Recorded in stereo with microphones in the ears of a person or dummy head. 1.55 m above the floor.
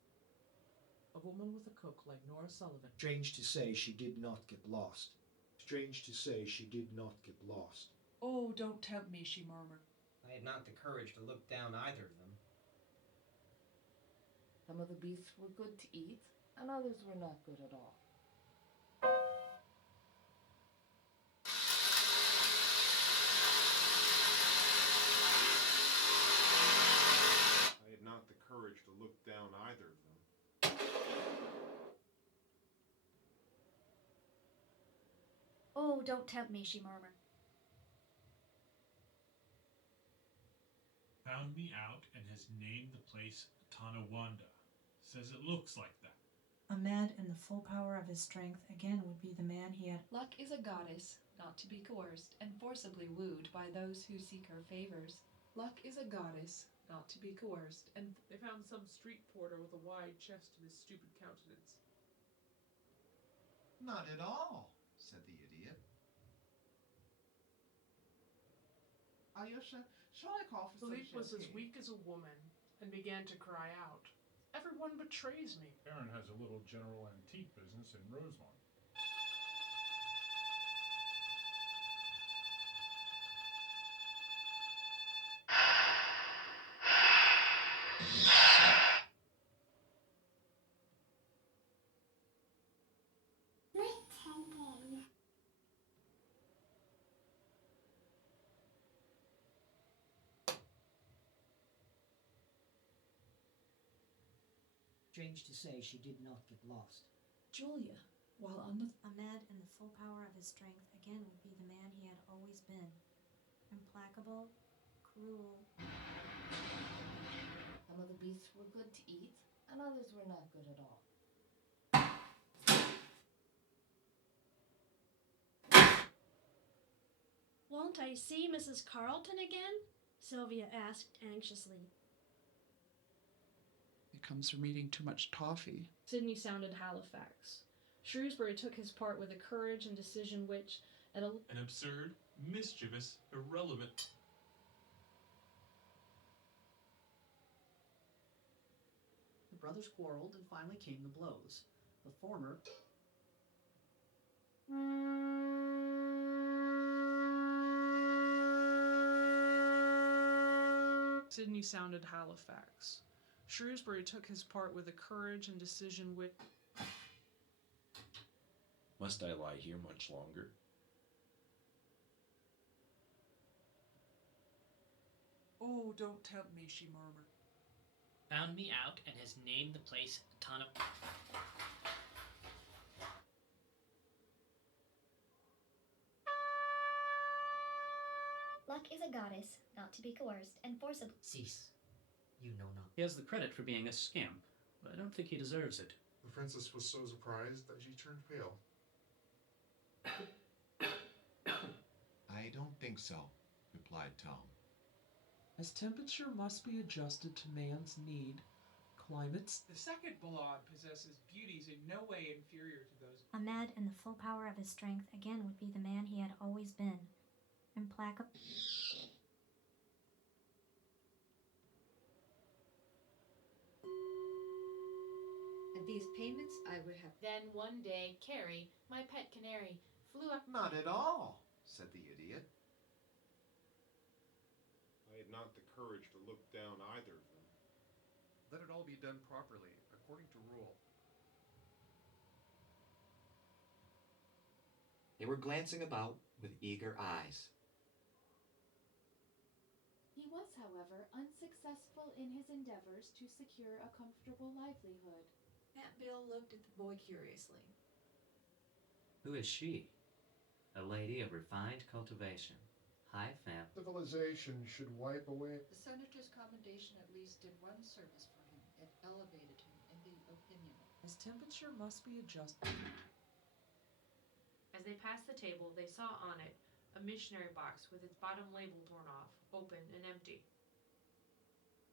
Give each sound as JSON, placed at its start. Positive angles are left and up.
{"t": 1.1, "sound": "a woman speaking", "side_deg": -85, "distance_m": 1.0}
{"t": 3.0, "sound": "a man speaking", "side_deg": -65, "distance_m": 0.9}
{"t": 5.6, "sound": "a man speaking", "side_deg": 30, "distance_m": 0.8}
{"t": 8.2, "sound": "a woman speaking", "side_deg": 5, "distance_m": 1.2}
{"t": 10.2, "sound": "a man speaking", "side_deg": -75, "distance_m": 2.0}
{"t": 14.7, "sound": "a woman speaking", "side_deg": -10, "distance_m": 0.6}
{"t": 19.0, "sound": "a piano", "side_deg": -60, "distance_m": 1.3}
{"t": 21.4, "sound": "sawing", "side_deg": 65, "distance_m": 0.6}
{"t": 27.8, "sound": "a man speaking", "side_deg": -30, "distance_m": 0.8}
{"t": 30.6, "sound": "a gunshot", "side_deg": -30, "distance_m": 1.4}
{"t": 35.8, "sound": "a woman speaking", "side_deg": -10, "distance_m": 0.9}
{"t": 41.2, "sound": "a man speaking", "side_deg": -55, "distance_m": 2.0}
{"t": 46.7, "sound": "a woman speaking", "side_deg": -50, "distance_m": 1.5}
{"t": 50.1, "sound": "a woman speaking", "side_deg": -25, "distance_m": 1.3}
{"t": 55.5, "sound": "a woman speaking", "side_deg": -55, "distance_m": 1.6}
{"t": 58.3, "sound": "a woman speaking", "side_deg": -50, "distance_m": 1.4}
{"t": 63.8, "sound": "a man speaking", "side_deg": -60, "distance_m": 1.7}
{"t": 69.3, "sound": "a woman speaking", "side_deg": -60, "distance_m": 1.8}
{"t": 70.8, "sound": "a woman speaking", "side_deg": -20, "distance_m": 1.0}
{"t": 75.8, "sound": "a man speaking", "side_deg": -25, "distance_m": 1.0}
{"t": 79.0, "sound": "a violin", "side_deg": 5, "distance_m": 0.8}
{"t": 85.5, "sound": "breathing", "side_deg": 20, "distance_m": 1.4}
{"t": 88.0, "sound": "a squeak", "side_deg": -55, "distance_m": 2.0}
{"t": 93.7, "sound": "a child speaking", "side_deg": -30, "distance_m": 0.7}
{"t": 100.5, "sound": "a pop", "side_deg": -70, "distance_m": 1.2}
{"t": 105.1, "sound": "a man speaking", "side_deg": -60, "distance_m": 2.0}
{"t": 107.5, "sound": "a woman speaking", "side_deg": -75, "distance_m": 1.6}
{"t": 109.0, "sound": "a woman speaking", "side_deg": -75, "distance_m": 1.0}
{"t": 115.8, "sound": "an explosion", "side_deg": 50, "distance_m": 0.9}
{"t": 117.9, "sound": "a woman speaking", "side_deg": -80, "distance_m": 1.6}
{"t": 121.9, "sound": "a door slam", "side_deg": -55, "distance_m": 1.3}
{"t": 127.7, "sound": "a woman speaking", "side_deg": -50, "distance_m": 0.7}
{"t": 134.1, "sound": "a woman speaking", "side_deg": -70, "distance_m": 0.5}
{"t": 136.1, "sound": "a woman speaking", "side_deg": -25, "distance_m": 0.7}
{"t": 141.5, "sound": "a man speaking", "side_deg": -85, "distance_m": 1.7}
{"t": 144.0, "sound": "cutlery clinking", "side_deg": -20, "distance_m": 0.9}
{"t": 149.5, "sound": "a man speaking", "side_deg": -85, "distance_m": 1.2}
{"t": 152.7, "sound": "a cowbell", "side_deg": -55, "distance_m": 2.5}
{"t": 154.7, "sound": "a flute", "side_deg": 50, "distance_m": 0.6}
{"t": 161.3, "sound": "a woman speaking", "side_deg": -90, "distance_m": 0.7}
{"t": 166.4, "sound": "a cupboard door", "side_deg": -85, "distance_m": 1.6}
{"t": 169.0, "sound": "a man speaking", "side_deg": -25, "distance_m": 0.9}
{"t": 175.6, "sound": "a woman speaking", "side_deg": -50, "distance_m": 0.8}
{"t": 178.3, "sound": "a man speaking", "side_deg": -60, "distance_m": 1.0}
{"t": 180.8, "sound": "footsteps", "side_deg": -35, "distance_m": 1.9}
{"t": 186.3, "sound": "a trumpet", "side_deg": 0, "distance_m": 0.9}
{"t": 188.7, "sound": "a woman speaking", "side_deg": 10, "distance_m": 1.2}
{"t": 191.2, "sound": "a man speaking", "side_deg": -70, "distance_m": 2.0}
{"t": 193.0, "sound": "a man speaking", "side_deg": -70, "distance_m": 0.7}
{"t": 196.2, "sound": "a man speaking", "side_deg": -60, "distance_m": 1.7}
{"t": 200.0, "sound": "a cough", "side_deg": -10, "distance_m": 1.0}
{"t": 202.3, "sound": "a man speaking", "side_deg": 60, "distance_m": 0.7}
{"t": 205.6, "sound": "a woman speaking", "side_deg": 85, "distance_m": 0.7}
{"t": 209.7, "sound": "a woman speaking", "side_deg": -75, "distance_m": 2.0}
{"t": 213.3, "sound": "a woman speaking", "side_deg": 0, "distance_m": 0.5}
{"t": 218.3, "sound": "a squeak", "side_deg": -40, "distance_m": 1.0}
{"t": 223.8, "sound": "a bell", "side_deg": -40, "distance_m": 1.2}
{"t": 225.7, "sound": "a woman speaking", "side_deg": -65, "distance_m": 1.6}
{"t": 227.2, "sound": "a woman speaking", "side_deg": -35, "distance_m": 1.1}
{"t": 230.5, "sound": "a man speaking", "side_deg": -15, "distance_m": 0.7}
{"t": 235.1, "sound": "a man speaking", "side_deg": 10, "distance_m": 1.0}
{"t": 238.5, "sound": "a man speaking", "side_deg": -55, "distance_m": 0.9}
{"t": 245.2, "sound": "a man speaking", "side_deg": -5, "distance_m": 1.0}
{"t": 250.2, "sound": "a woman speaking", "side_deg": 45, "distance_m": 0.6}
{"t": 255.8, "sound": "a woman speaking", "side_deg": -70, "distance_m": 1.7}
{"t": 259.2, "sound": "a man speaking", "side_deg": -65, "distance_m": 2.0}
{"t": 263.8, "sound": "a man speaking", "side_deg": 15, "distance_m": 0.8}
{"t": 265.7, "sound": "a woman speaking", "side_deg": -75, "distance_m": 2.0}
{"t": 271.0, "sound": "a woman speaking", "side_deg": -80, "distance_m": 0.7}
{"t": 272.6, "sound": "a gunshot", "side_deg": -40, "distance_m": 1.5}
{"t": 274.7, "sound": "a woman speaking", "side_deg": -70, "distance_m": 1.6}